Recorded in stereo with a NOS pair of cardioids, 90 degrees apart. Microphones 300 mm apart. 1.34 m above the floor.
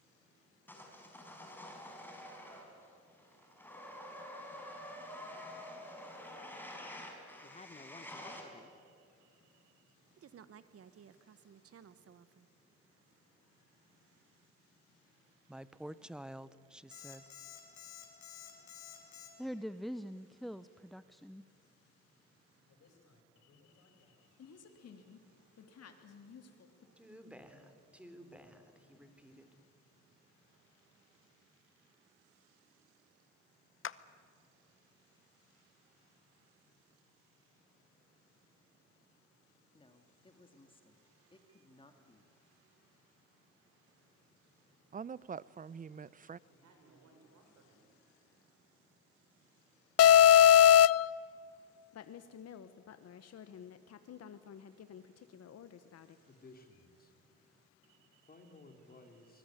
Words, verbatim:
have no one to talk to. He does not like the idea of crossing the channel so often. My poor child, she said. Their division kills production. In his opinion, the cat isn't useful. Too bad, too bad, he repeated. No, it was a mistake. It could not be. On the platform, he met Frank. But Mister Mills, the butler, assured him that Captain Donnithorne had given particular orders about it. Additions. Final advice.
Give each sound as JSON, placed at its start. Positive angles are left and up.
{"t": 0.7, "sound": "sawing", "azimuth_deg": 5, "distance_m": 5.0}
{"t": 7.4, "sound": "a woman speaking", "azimuth_deg": 20, "distance_m": 1.2}
{"t": 10.2, "sound": "a woman speaking", "azimuth_deg": -55, "distance_m": 1.5}
{"t": 15.5, "sound": "a woman speaking", "azimuth_deg": -5, "distance_m": 1.0}
{"t": 16.9, "sound": "an alarm clock", "azimuth_deg": 70, "distance_m": 5.5}
{"t": 19.4, "sound": "a woman speaking", "azimuth_deg": 0, "distance_m": 0.6}
{"t": 22.7, "sound": "a man speaking", "azimuth_deg": 65, "distance_m": 8.0}
{"t": 24.4, "sound": "a woman speaking", "azimuth_deg": 60, "distance_m": 3.5}
{"t": 27.0, "sound": "a woman speaking", "azimuth_deg": -5, "distance_m": 3.5}
{"t": 33.8, "sound": "a clap", "azimuth_deg": 45, "distance_m": 0.8}
{"t": 39.7, "sound": "a woman speaking", "azimuth_deg": 20, "distance_m": 2.5}
{"t": 44.9, "sound": "a woman speaking", "azimuth_deg": -30, "distance_m": 0.6}
{"t": 46.5, "sound": "a woman speaking", "azimuth_deg": -65, "distance_m": 6.5}
{"t": 50.0, "sound": "an alarm", "azimuth_deg": 55, "distance_m": 0.5}
{"t": 51.9, "sound": "a woman speaking", "azimuth_deg": 60, "distance_m": 1.1}
{"t": 56.3, "sound": "a man speaking", "azimuth_deg": 30, "distance_m": 3.5}